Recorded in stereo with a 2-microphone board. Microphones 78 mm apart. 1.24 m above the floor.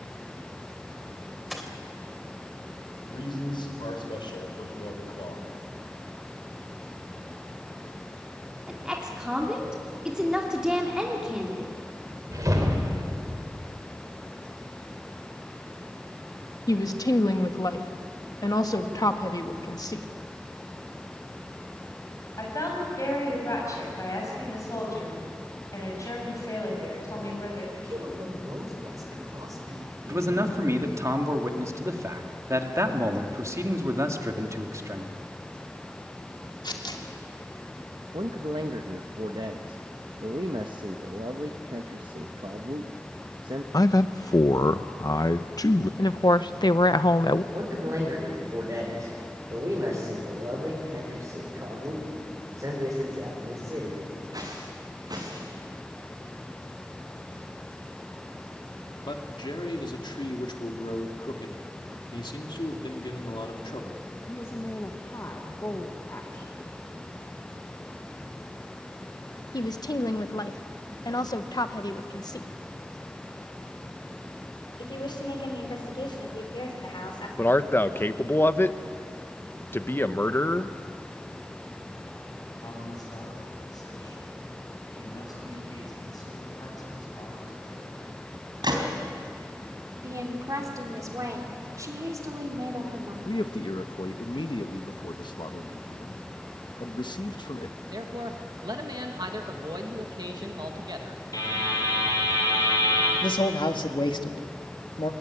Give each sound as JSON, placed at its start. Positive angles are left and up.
{"t": 1.5, "sound": "a dropped coin", "side_deg": 0, "distance_m": 2.5}
{"t": 3.0, "sound": "a man speaking", "side_deg": 90, "distance_m": 4.5}
{"t": 8.7, "sound": "a woman speaking", "side_deg": -10, "distance_m": 3.0}
{"t": 12.3, "sound": "a whoosh", "side_deg": -50, "distance_m": 3.5}
{"t": 16.7, "sound": "a woman speaking", "side_deg": 55, "distance_m": 1.7}
{"t": 22.4, "sound": "a woman speaking", "side_deg": 40, "distance_m": 7.5}
{"t": 27.7, "sound": "a man speaking", "side_deg": -50, "distance_m": 5.0}
{"t": 30.1, "sound": "a man speaking", "side_deg": -40, "distance_m": 2.0}
{"t": 36.6, "sound": "tearing paper", "side_deg": 70, "distance_m": 2.5}
{"t": 38.1, "sound": "a man speaking", "side_deg": -80, "distance_m": 1.0}
{"t": 43.7, "sound": "a man speaking", "side_deg": 50, "distance_m": 0.6}
{"t": 46.0, "sound": "a woman speaking", "side_deg": 65, "distance_m": 0.8}
{"t": 47.5, "sound": "a man speaking", "side_deg": -40, "distance_m": 5.0}
{"t": 54.3, "sound": "footsteps", "side_deg": -50, "distance_m": 5.5}
{"t": 59.0, "sound": "a man speaking", "side_deg": 75, "distance_m": 2.0}
{"t": 64.3, "sound": "a woman speaking", "side_deg": 35, "distance_m": 1.7}
{"t": 69.5, "sound": "a woman speaking", "side_deg": 60, "distance_m": 1.3}
{"t": 74.8, "sound": "a woman speaking", "side_deg": 70, "distance_m": 4.5}
{"t": 77.4, "sound": "a man speaking", "side_deg": 30, "distance_m": 1.0}
{"t": 82.6, "sound": "a man speaking", "side_deg": 55, "distance_m": 8.0}
{"t": 88.6, "sound": "a gunshot", "side_deg": -70, "distance_m": 3.5}
{"t": 90.0, "sound": "a woman speaking", "side_deg": -45, "distance_m": 3.0}
{"t": 93.2, "sound": "a man speaking", "side_deg": 70, "distance_m": 1.1}
{"t": 97.9, "sound": "a man speaking", "side_deg": -60, "distance_m": 1.9}
{"t": 101.3, "sound": "a buzzer", "side_deg": 50, "distance_m": 8.5}
{"t": 103.2, "sound": "a man speaking", "side_deg": 80, "distance_m": 1.7}